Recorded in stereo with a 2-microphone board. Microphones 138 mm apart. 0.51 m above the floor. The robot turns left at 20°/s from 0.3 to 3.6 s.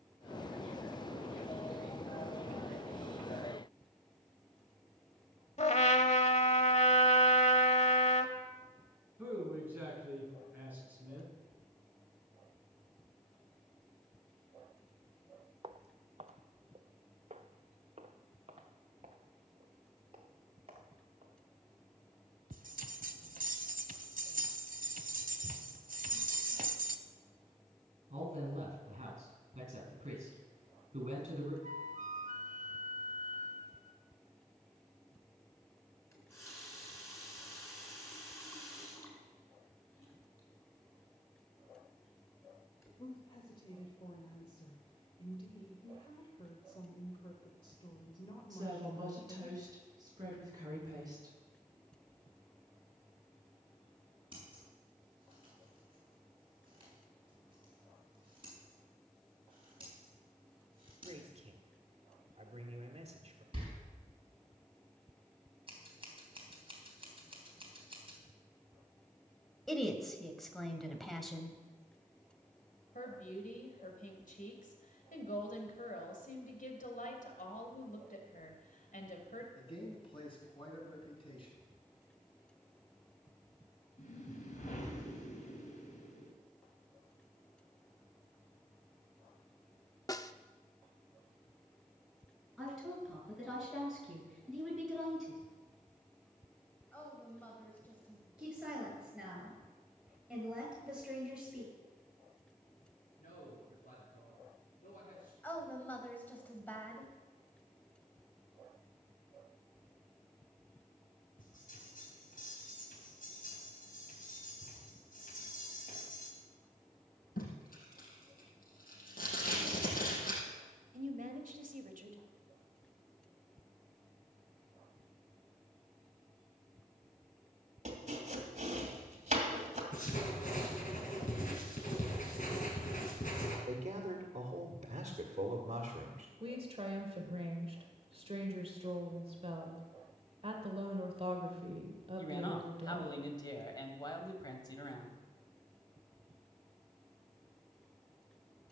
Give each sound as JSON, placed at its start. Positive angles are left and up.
{"t": 5.6, "sound": "a trumpet", "side_deg": 50, "distance_m": 0.9}
{"t": 9.2, "sound": "a man speaking", "side_deg": -10, "distance_m": 5.5}
{"t": 15.6, "sound": "footsteps", "side_deg": -40, "distance_m": 0.6}
{"t": 22.5, "sound": "a bell", "side_deg": -70, "distance_m": 0.8}
{"t": 28.1, "sound": "a man speaking", "side_deg": -50, "distance_m": 6.0}
{"t": 31.6, "sound": "a flute", "side_deg": -60, "distance_m": 0.7}
{"t": 36.1, "sound": "a running tap", "side_deg": 20, "distance_m": 3.5}
{"t": 43.0, "sound": "a woman speaking", "side_deg": 35, "distance_m": 1.6}
{"t": 48.5, "sound": "a woman speaking", "side_deg": -25, "distance_m": 6.5}
{"t": 54.3, "sound": "scissors", "side_deg": -35, "distance_m": 5.5}
{"t": 61.0, "sound": "a man speaking", "side_deg": -45, "distance_m": 1.6}
{"t": 63.5, "sound": "a door slam", "side_deg": -40, "distance_m": 4.0}
{"t": 65.7, "sound": "scissors", "side_deg": -40, "distance_m": 3.0}
{"t": 69.7, "sound": "a woman speaking", "side_deg": 0, "distance_m": 2.0}
{"t": 73.0, "sound": "a woman speaking", "side_deg": 65, "distance_m": 3.0}
{"t": 79.6, "sound": "a man speaking", "side_deg": 35, "distance_m": 4.0}
{"t": 84.0, "sound": "a whoosh", "side_deg": 60, "distance_m": 3.0}
{"t": 90.1, "sound": "a snare drum", "side_deg": 25, "distance_m": 0.6}
{"t": 92.6, "sound": "a woman speaking", "side_deg": 0, "distance_m": 6.0}
{"t": 96.9, "sound": "a woman speaking", "side_deg": 10, "distance_m": 3.0}
{"t": 98.4, "sound": "a woman speaking", "side_deg": -5, "distance_m": 8.5}
{"t": 103.2, "sound": "a man speaking", "side_deg": 65, "distance_m": 5.5}
{"t": 105.4, "sound": "a woman speaking", "side_deg": 10, "distance_m": 3.0}
{"t": 111.4, "sound": "a bell", "side_deg": 70, "distance_m": 4.0}
{"t": 117.4, "sound": "tape being pulled", "side_deg": 90, "distance_m": 5.0}
{"t": 120.9, "sound": "a woman speaking", "side_deg": -65, "distance_m": 1.9}
{"t": 127.8, "sound": "chopping", "side_deg": -55, "distance_m": 2.5}
{"t": 129.9, "sound": "writing", "side_deg": 65, "distance_m": 4.5}
{"t": 133.7, "sound": "a man speaking", "side_deg": -50, "distance_m": 2.0}
{"t": 136.4, "sound": "a woman speaking", "side_deg": -40, "distance_m": 1.9}
{"t": 142.2, "sound": "a man speaking", "side_deg": 30, "distance_m": 2.5}